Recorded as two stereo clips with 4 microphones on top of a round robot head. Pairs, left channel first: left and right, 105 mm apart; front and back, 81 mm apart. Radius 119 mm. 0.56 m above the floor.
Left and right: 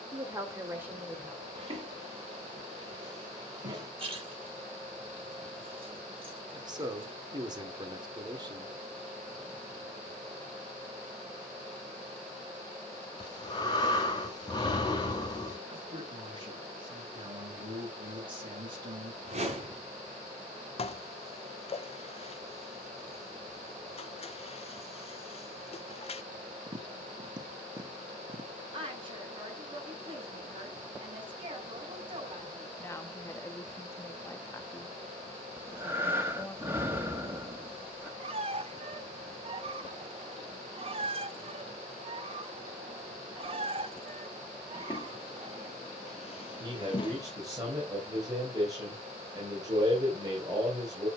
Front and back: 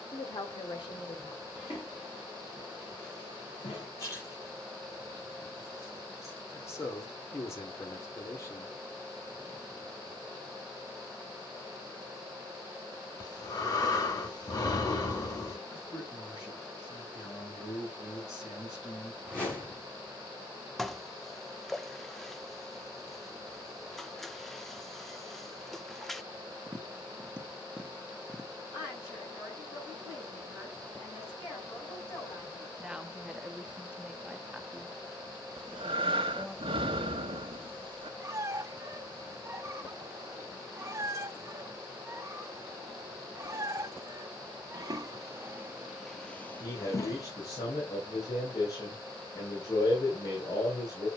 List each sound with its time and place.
0.1 s a woman speaking: 40° right, 1.9 m; by 1.4 s 10° right, 2.5 m
1.6 s footsteps: 50° right, 6.5 m; by 3.9 s 35° right, 6 m
4.0 s a splash: 55° right, 6.5 m
6.5 s a man speaking: 45° right, 2 m
13.2 s breathing: 40° left, 2.5 m
15.7 s a man speaking: 45° right, 6 m
19.2 s a whoosh: 70° right, 3.5 m
20.8 s dishes clattering: 90° left, 0.8 m
26.7 s tapping: 105° right, 1.5 m
28.7 s a woman speaking: 50° right, 5 m
32.8 s a woman speaking: 115° left, 1.2 m
35.6 s breathing: 165° right, 1.0 m
38.2 s a squeak: 120° right, 1.1 m
44.7 s footsteps: 155° left, 0.9 m; by 47.3 s 40° left, 1.0 m
46.6 s a man speaking: 35° right, 3.5 m